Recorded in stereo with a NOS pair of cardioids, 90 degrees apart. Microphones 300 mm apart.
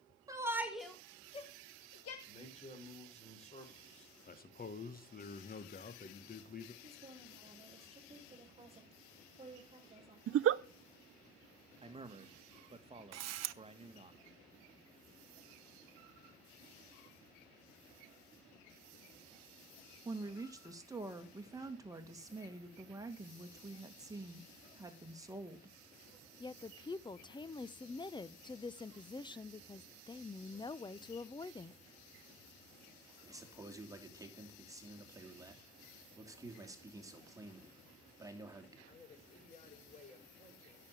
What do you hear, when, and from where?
0.3 s a shout: 10° right, 3 m; by 2.2 s 60° left, 1.7 m
2.3 s a man speaking: 20° left, 5 m
4.3 s a man speaking: 30° left, 1.3 m
6.8 s a woman speaking: 25° right, 5 m
10.3 s a giggle: 50° right, 0.6 m
11.8 s a man speaking: 20° right, 2.0 m
13.1 s a camera shutter: 65° right, 0.6 m
20.1 s a woman speaking: 10° right, 2 m
26.4 s a woman speaking: 15° left, 0.7 m
33.3 s a man speaking: 10° right, 3 m
38.9 s a woman speaking: 30° left, 7 m